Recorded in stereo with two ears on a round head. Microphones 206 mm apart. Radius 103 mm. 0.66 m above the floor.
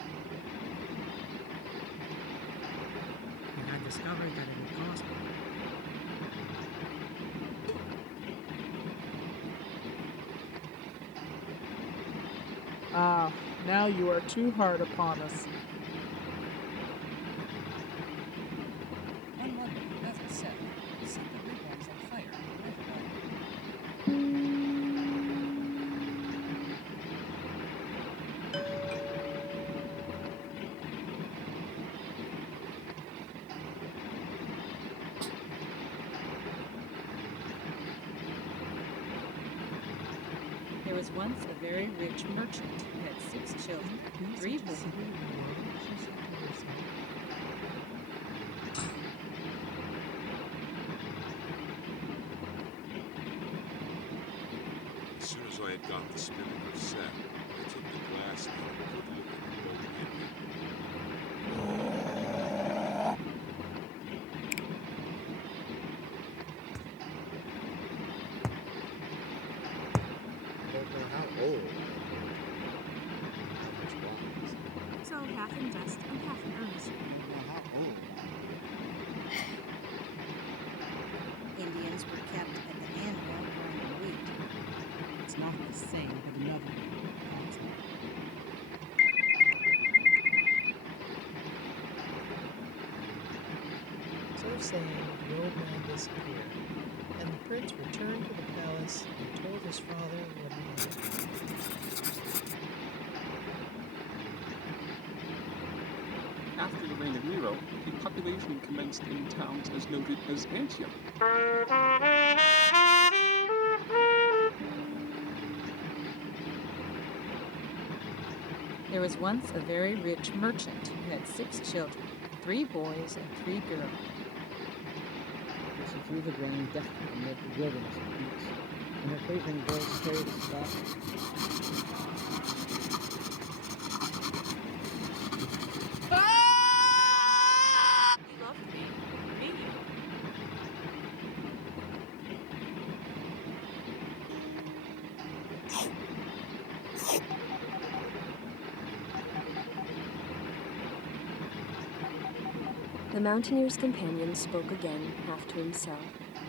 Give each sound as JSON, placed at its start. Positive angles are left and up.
{"t": 3.6, "sound": "a man speaking", "side_deg": 75}
{"t": 7.7, "sound": "a cowbell", "side_deg": 70}
{"t": 12.9, "sound": "a woman speaking", "side_deg": 25}
{"t": 19.4, "sound": "a man speaking", "side_deg": -40}
{"t": 24.1, "sound": "a guitar", "side_deg": 15}
{"t": 28.5, "sound": "a doorbell", "side_deg": -5}
{"t": 35.2, "sound": "a snare drum", "side_deg": -85}
{"t": 40.9, "sound": "a woman speaking", "side_deg": -30}
{"t": 43.8, "sound": "a woman speaking", "side_deg": -70}
{"t": 48.7, "sound": "a door slam", "side_deg": 25}
{"t": 55.1, "sound": "a man speaking", "side_deg": 60}
{"t": 61.5, "sound": "a scream", "side_deg": 0}
{"t": 64.5, "sound": "a finger snap", "side_deg": 90}
{"t": 66.8, "sound": "a thud", "side_deg": 0}
{"t": 70.6, "sound": "a man speaking", "side_deg": -45}
{"t": 75.0, "sound": "a woman speaking", "side_deg": -10}
{"t": 77.0, "sound": "a man speaking", "side_deg": -85}
{"t": 79.3, "sound": "a sneeze", "side_deg": 35}
{"t": 81.6, "sound": "a woman speaking", "side_deg": -40}
{"t": 85.3, "sound": "a woman speaking", "side_deg": -85}
{"t": 89.0, "sound": "an alarm", "side_deg": 50}
{"t": 94.4, "sound": "a woman speaking", "side_deg": -35}
{"t": 100.8, "sound": "writing", "side_deg": 50}
{"t": 106.6, "sound": "a man speaking", "side_deg": -15}
{"t": 111.2, "sound": "a trumpet", "side_deg": 30}
{"t": 114.6, "sound": "a guitar", "side_deg": -30}
{"t": 118.9, "sound": "a woman speaking", "side_deg": 20}
{"t": 125.8, "sound": "a man speaking", "side_deg": -15}
{"t": 129.7, "sound": "writing", "side_deg": 85}
{"t": 136.1, "sound": "a shout", "side_deg": 30}
{"t": 138.3, "sound": "a woman speaking", "side_deg": -70}
{"t": 144.3, "sound": "a guitar", "side_deg": -65}
{"t": 145.7, "sound": "tape being pulled", "side_deg": 70}
{"t": 147.3, "sound": "a phone ringing", "side_deg": 65}
{"t": 153.1, "sound": "a woman speaking", "side_deg": 20}